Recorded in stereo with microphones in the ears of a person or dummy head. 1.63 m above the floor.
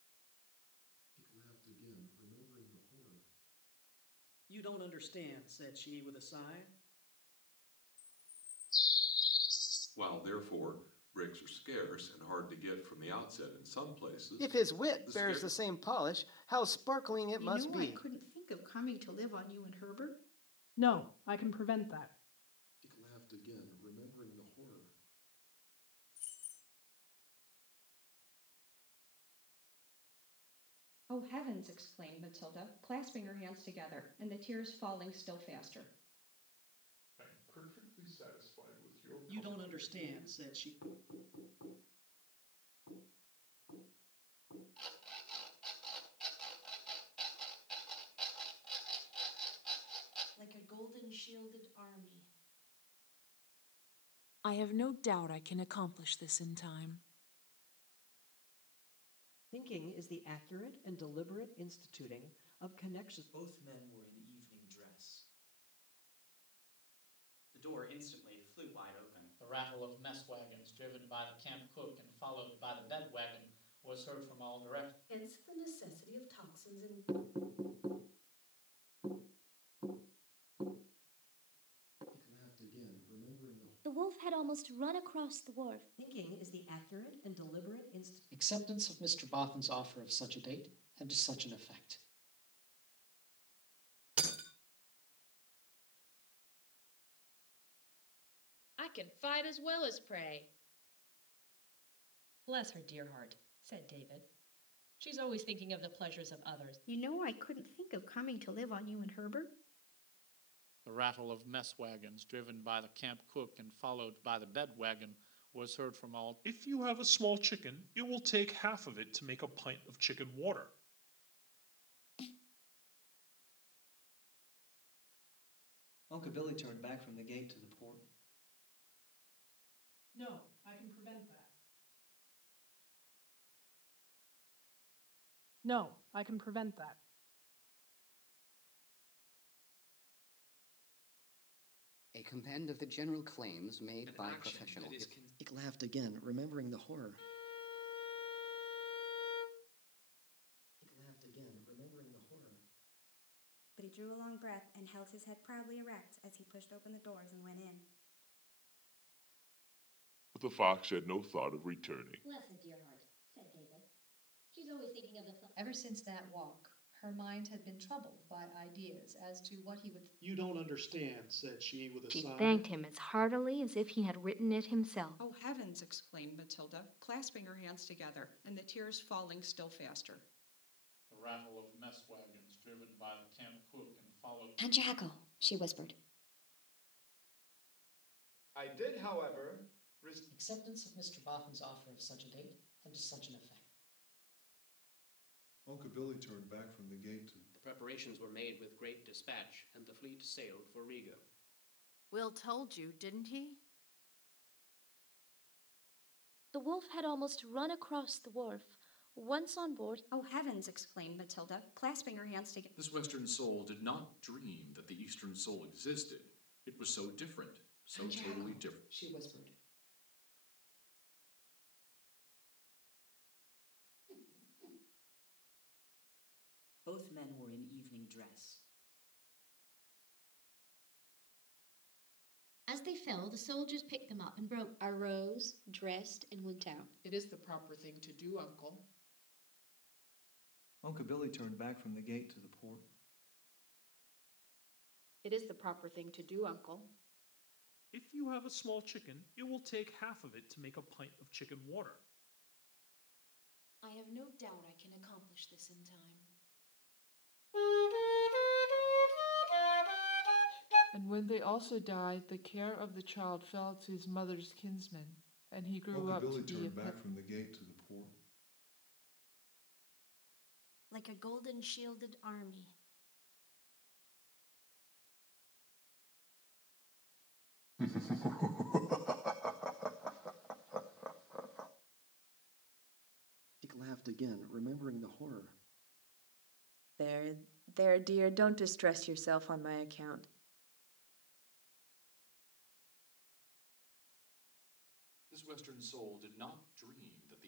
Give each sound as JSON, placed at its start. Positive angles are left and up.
{"t": 1.2, "sound": "a man speaking", "side_deg": 85, "distance_m": 8.5}
{"t": 4.5, "sound": "a man speaking", "side_deg": 50, "distance_m": 2.0}
{"t": 8.0, "sound": "a bird", "side_deg": 25, "distance_m": 0.5}
{"t": 10.0, "sound": "a man speaking", "side_deg": 85, "distance_m": 3.5}
{"t": 14.4, "sound": "a man speaking", "side_deg": 15, "distance_m": 0.9}
{"t": 17.4, "sound": "a woman speaking", "side_deg": 85, "distance_m": 3.0}
{"t": 20.8, "sound": "a woman speaking", "side_deg": 70, "distance_m": 0.7}
{"t": 22.8, "sound": "a man speaking", "side_deg": 90, "distance_m": 4.5}
{"t": 26.2, "sound": "keys jangling", "side_deg": 50, "distance_m": 1.8}
{"t": 31.1, "sound": "a woman speaking", "side_deg": -5, "distance_m": 2.5}
{"t": 37.2, "sound": "a man speaking", "side_deg": 15, "distance_m": 6.0}
{"t": 39.3, "sound": "a man speaking", "side_deg": -25, "distance_m": 4.0}
{"t": 40.8, "sound": "knocking", "side_deg": 80, "distance_m": 7.0}
{"t": 44.8, "sound": "an alarm clock", "side_deg": 5, "distance_m": 4.0}
{"t": 50.4, "sound": "a woman speaking", "side_deg": 45, "distance_m": 8.5}
{"t": 54.4, "sound": "a woman speaking", "side_deg": 55, "distance_m": 0.5}
{"t": 59.5, "sound": "a man speaking", "side_deg": 40, "distance_m": 1.0}
{"t": 63.3, "sound": "a man speaking", "side_deg": 70, "distance_m": 6.5}
{"t": 67.5, "sound": "a man speaking", "side_deg": 80, "distance_m": 6.0}
{"t": 69.4, "sound": "a man speaking", "side_deg": 25, "distance_m": 7.0}
{"t": 75.1, "sound": "a woman speaking", "side_deg": 85, "distance_m": 6.5}
{"t": 77.1, "sound": "knocking", "side_deg": -20, "distance_m": 6.5}
{"t": 82.1, "sound": "a man speaking", "side_deg": 60, "distance_m": 7.5}
{"t": 83.8, "sound": "a woman speaking", "side_deg": -40, "distance_m": 0.9}
{"t": 86.0, "sound": "a man speaking", "side_deg": 75, "distance_m": 2.5}
{"t": 88.3, "sound": "a man speaking", "side_deg": -5, "distance_m": 2.5}
{"t": 94.2, "sound": "breaking glass", "side_deg": -10, "distance_m": 7.5}
{"t": 98.8, "sound": "a woman speaking", "side_deg": 40, "distance_m": 1.3}
{"t": 102.5, "sound": "a woman speaking", "side_deg": -55, "distance_m": 1.6}
{"t": 106.9, "sound": "a woman speaking", "side_deg": 40, "distance_m": 1.1}
{"t": 110.9, "sound": "a man speaking", "side_deg": -45, "distance_m": 0.6}
{"t": 116.5, "sound": "a man speaking", "side_deg": -15, "distance_m": 1.0}
{"t": 122.2, "sound": "a snare drum", "side_deg": 30, "distance_m": 1.0}
{"t": 126.1, "sound": "a man speaking", "side_deg": 35, "distance_m": 4.0}
{"t": 130.1, "sound": "a woman speaking", "side_deg": 35, "distance_m": 9.5}
{"t": 135.6, "sound": "a woman speaking", "side_deg": -20, "distance_m": 0.6}
{"t": 142.1, "sound": "a man speaking", "side_deg": 15, "distance_m": 1.0}
{"t": 144.1, "sound": "a man speaking", "side_deg": 55, "distance_m": 3.0}
{"t": 145.4, "sound": "a man speaking", "side_deg": -65, "distance_m": 0.8}
{"t": 147.2, "sound": "a violin", "side_deg": 25, "distance_m": 0.8}
{"t": 150.8, "sound": "a man speaking", "side_deg": 80, "distance_m": 8.5}
{"t": 153.8, "sound": "a woman speaking", "side_deg": 70, "distance_m": 2.5}
{"t": 160.3, "sound": "a man speaking", "side_deg": -5, "distance_m": 0.9}
{"t": 162.2, "sound": "a woman speaking", "side_deg": -30, "distance_m": 4.0}
{"t": 165.6, "sound": "a woman speaking", "side_deg": -25, "distance_m": 3.5}
{"t": 170.2, "sound": "a man speaking", "side_deg": -30, "distance_m": 4.0}
{"t": 172.1, "sound": "a woman speaking", "side_deg": -5, "distance_m": 0.8}
{"t": 175.2, "sound": "a woman speaking", "side_deg": 75, "distance_m": 1.3}
{"t": 181.1, "sound": "a man speaking", "side_deg": 25, "distance_m": 9.0}
{"t": 184.6, "sound": "a woman speaking", "side_deg": 30, "distance_m": 1.4}
{"t": 188.6, "sound": "a man speaking", "side_deg": 10, "distance_m": 5.5}
{"t": 190.3, "sound": "a man speaking", "side_deg": 35, "distance_m": 6.5}
{"t": 195.7, "sound": "a man speaking", "side_deg": 65, "distance_m": 4.0}
{"t": 197.5, "sound": "a man speaking", "side_deg": 55, "distance_m": 2.5}
{"t": 202.1, "sound": "a woman speaking", "side_deg": 60, "distance_m": 0.6}
{"t": 206.5, "sound": "a woman speaking", "side_deg": -5, "distance_m": 0.7}
{"t": 210.1, "sound": "a woman speaking", "side_deg": 65, "distance_m": 1.5}
{"t": 212.8, "sound": "a man speaking", "side_deg": 85, "distance_m": 3.0}
{"t": 217.9, "sound": "a woman speaking", "side_deg": 45, "distance_m": 5.0}
{"t": 224.1, "sound": "a whoosh", "side_deg": -5, "distance_m": 5.5}
{"t": 226.9, "sound": "a man speaking", "side_deg": 55, "distance_m": 2.5}
{"t": 232.7, "sound": "a woman speaking", "side_deg": -50, "distance_m": 1.8}
{"t": 234.8, "sound": "a woman speaking", "side_deg": -40, "distance_m": 1.4}
{"t": 237.0, "sound": "a woman speaking", "side_deg": 50, "distance_m": 2.5}
{"t": 240.8, "sound": "a man speaking", "side_deg": 45, "distance_m": 2.0}
{"t": 245.2, "sound": "a woman speaking", "side_deg": -30, "distance_m": 1.2}
{"t": 247.9, "sound": "a man speaking", "side_deg": 60, "distance_m": 0.6}
{"t": 253.8, "sound": "a woman speaking", "side_deg": 45, "distance_m": 3.0}
{"t": 257.5, "sound": "a flute", "side_deg": 35, "distance_m": 3.0}
{"t": 260.9, "sound": "a woman speaking", "side_deg": 30, "distance_m": 1.0}
{"t": 265.9, "sound": "a man speaking", "side_deg": 65, "distance_m": 2.5}
{"t": 270.9, "sound": "a woman speaking", "side_deg": 65, "distance_m": 1.1}
{"t": 277.8, "sound": "laughter", "side_deg": 0, "distance_m": 0.9}
{"t": 283.6, "sound": "a man speaking", "side_deg": -60, "distance_m": 0.8}
{"t": 287.0, "sound": "a woman speaking", "side_deg": -75, "distance_m": 0.7}
{"t": 295.3, "sound": "a man speaking", "side_deg": -10, "distance_m": 4.5}